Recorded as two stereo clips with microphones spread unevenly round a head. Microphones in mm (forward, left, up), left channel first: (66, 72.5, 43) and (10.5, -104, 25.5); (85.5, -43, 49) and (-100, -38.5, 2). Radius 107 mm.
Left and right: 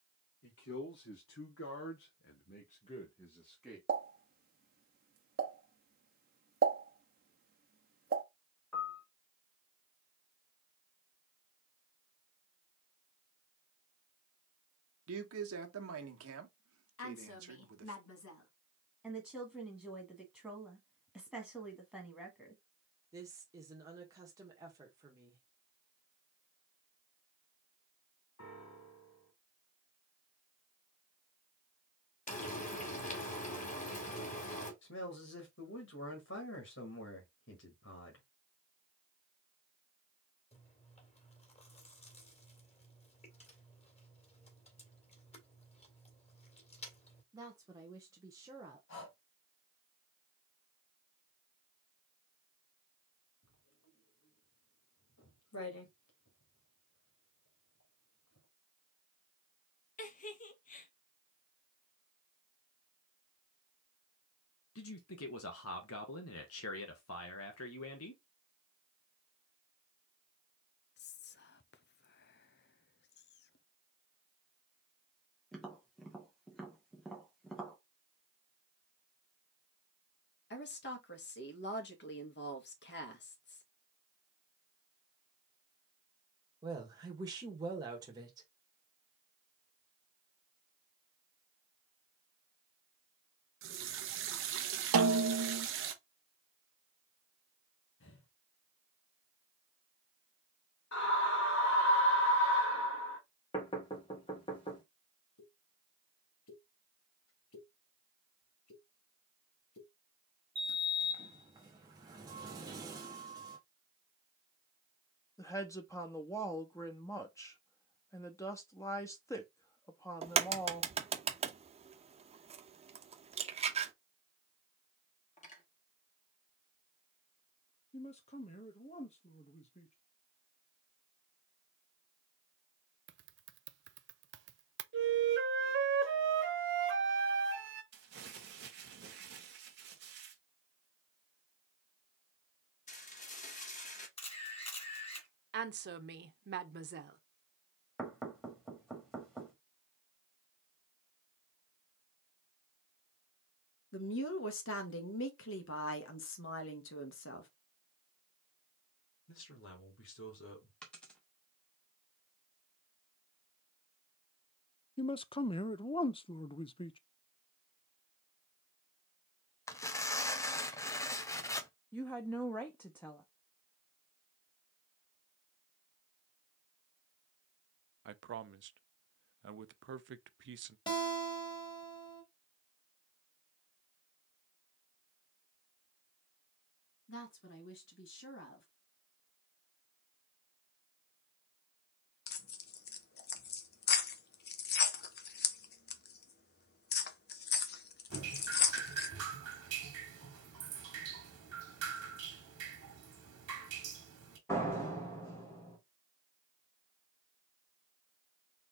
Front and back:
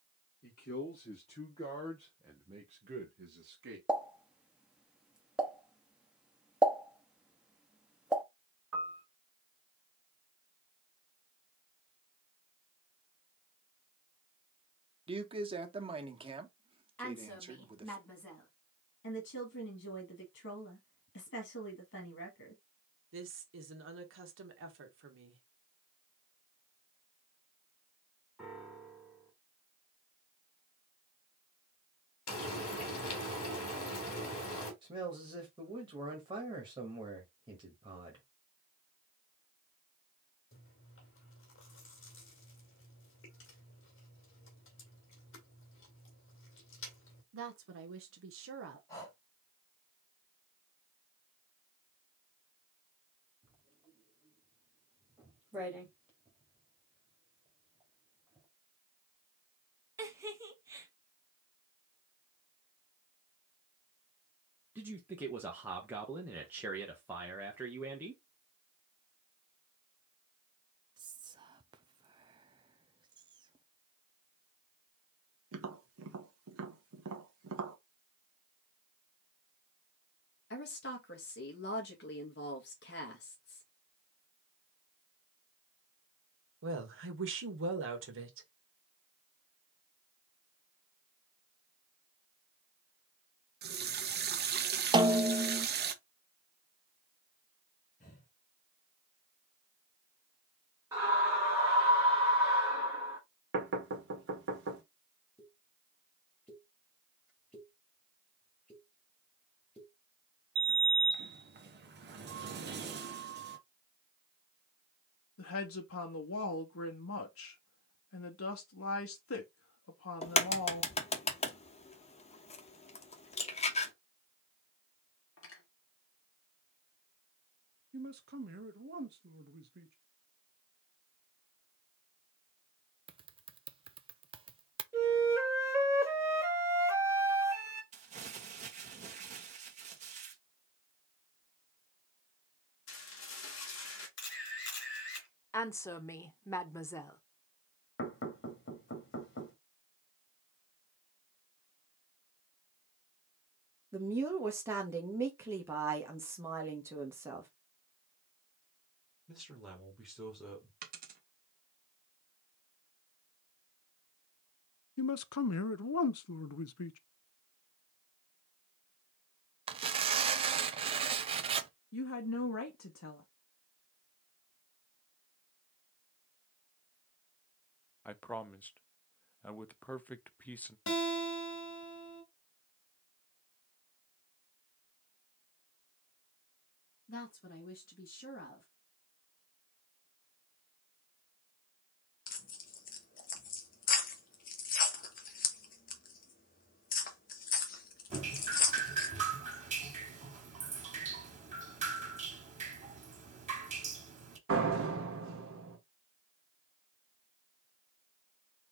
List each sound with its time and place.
0.4 s a man speaking: 50° left, 2 m; by 3.8 s 165° left, 1.6 m
3.9 s a pop: 85° right, 0.9 m
8.7 s a piano: 155° left, 1.0 m
15.1 s a man speaking: 115° right, 1.3 m
17.0 s a woman speaking: 80° left, 2.5 m
19.0 s a woman speaking: 15° right, 1.5 m
23.1 s a woman speaking: straight behind, 1.5 m
28.4 s a piano: 90° left, 2 m
32.3 s frying: 20° left, 2.5 m
34.8 s a man speaking: 105° left, 1.7 m
40.5 s chewing: 20° left, 2.5 m
47.3 s a woman speaking: straight behind, 0.8 m
48.9 s breathing: 70° left, 2 m
53.4 s writing: 95° left, 1.9 m
60.0 s a giggle: 120° left, 0.7 m
64.8 s a man speaking: 95° left, 1.0 m
71.0 s whispering: 115° left, 0.6 m
75.5 s tapping: 160° left, 1.1 m
80.5 s a woman speaking: 45° left, 1.8 m
86.6 s a woman speaking: straight behind, 1.6 m
93.6 s a running tap: 140° right, 0.9 m
94.9 s a snare drum: 110° right, 0.8 m
98.0 s breathing: 55° left, 1.3 m
100.9 s a scream: 100° left, 1.3 m
103.5 s knocking: 140° left, 1.6 m
105.4 s a pop: 80° left, 2 m
110.5 s a sliding door: 175° right, 1.2 m
115.4 s a woman speaking: 5° right, 1.0 m
120.2 s a crack: 50° right, 0.8 m
125.4 s cutlery clinking: 25° left, 1.7 m
127.9 s a man speaking: 135° left, 1.2 m
133.1 s typing on a keyboard: 125° right, 0.5 m
134.9 s a flute: 110° right, 1.6 m
137.9 s crumpling: 130° right, 1.2 m
142.9 s dishes clattering: 25° left, 1.9 m
144.2 s a camera shutter: 20° left, 2.5 m
145.5 s a woman speaking: 75° right, 1.0 m
148.0 s knocking: 15° right, 1.4 m
153.9 s a woman speaking: 100° left, 1.2 m
159.3 s a man speaking: 95° left, 1.8 m
160.8 s a dropped coin: 145° left, 0.7 m
165.0 s a man speaking: 10° left, 0.5 m
169.7 s tearing paper: 150° left, 0.5 m
171.9 s a woman speaking: 5° right, 0.8 m
178.1 s a man speaking: 80° right, 0.6 m
180.9 s a guitar: 10° left, 2 m
187.1 s a woman speaking: 50° left, 2.5 m
192.3 s tearing paper: 45° left, 0.7 m
198.1 s dripping: 125° right, 1.7 m
204.5 s a door slam: 150° left, 1.6 m